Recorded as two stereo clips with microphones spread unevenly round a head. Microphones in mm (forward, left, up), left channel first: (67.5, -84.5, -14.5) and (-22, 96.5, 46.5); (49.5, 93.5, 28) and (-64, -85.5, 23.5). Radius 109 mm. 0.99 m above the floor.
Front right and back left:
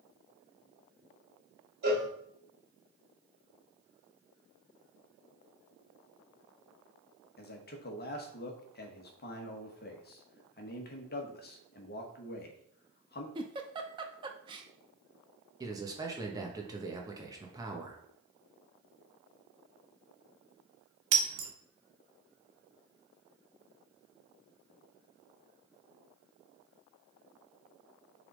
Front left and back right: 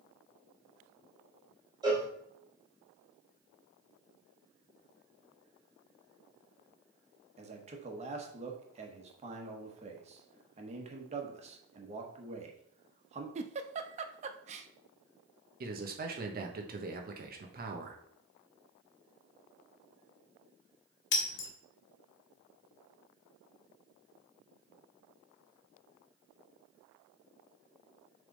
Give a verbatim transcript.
As I took a last look at his fine old face, I named him Douglas and walked away. Hum- it is especially adapted to the application of power.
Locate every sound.
1.8 s a cowbell: 165° left, 2.5 m
7.4 s a man speaking: 65° right, 1.3 m
13.3 s a giggle: straight behind, 0.5 m
15.6 s a man speaking: 160° right, 1.2 m
21.1 s breaking glass: 95° left, 1.3 m